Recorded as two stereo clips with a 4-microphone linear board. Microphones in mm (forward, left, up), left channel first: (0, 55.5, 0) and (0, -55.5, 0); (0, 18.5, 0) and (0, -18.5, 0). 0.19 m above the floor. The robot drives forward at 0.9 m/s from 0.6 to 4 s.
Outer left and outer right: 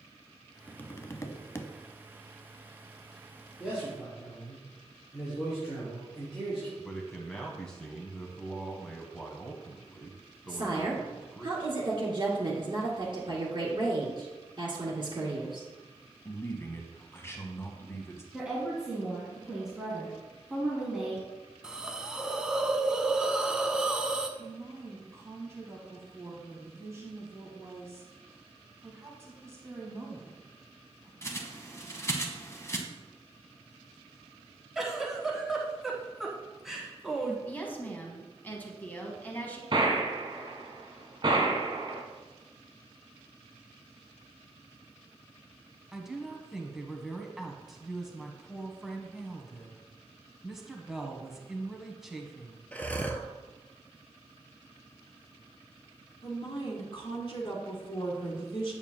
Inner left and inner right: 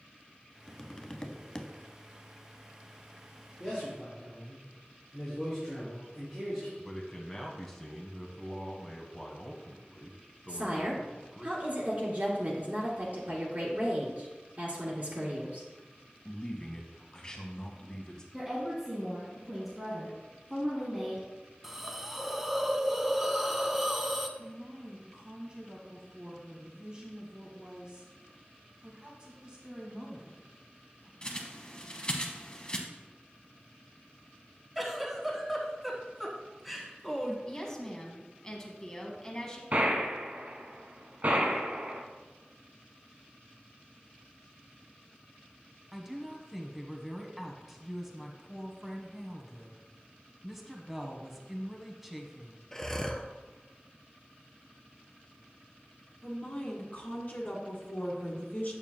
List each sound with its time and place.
0.7 s tapping: 15° left (ahead or behind), 0.7 m; by 1.7 s 20° left (ahead or behind), 0.6 m
3.6 s a man speaking: 5° right (ahead or behind), 3 m
6.8 s a man speaking: 5° left (ahead or behind), 1.1 m
10.5 s a woman speaking: 50° right (ahead or behind), 2 m
16.2 s a man speaking: 25° left (ahead or behind), 1.3 m
18.3 s a woman speaking: 5° right (ahead or behind), 1.5 m
21.6 s a hiss: 5° right (ahead or behind), 0.6 m
24.4 s a woman speaking: 25° right (ahead or behind), 1.3 m
31.2 s a bird: 25° left (ahead or behind), 1.1 m
34.8 s a giggle: 5° right (ahead or behind), 1.3 m
37.5 s a woman speaking: 15° left (ahead or behind), 1.2 m
39.7 s a gunshot: 45° right (ahead or behind), 1.2 m
45.9 s a woman speaking: 5° right (ahead or behind), 1.1 m
52.7 s breathing: 15° left (ahead or behind), 0.7 m
56.2 s a woman speaking: 45° left (ahead or behind), 1.6 m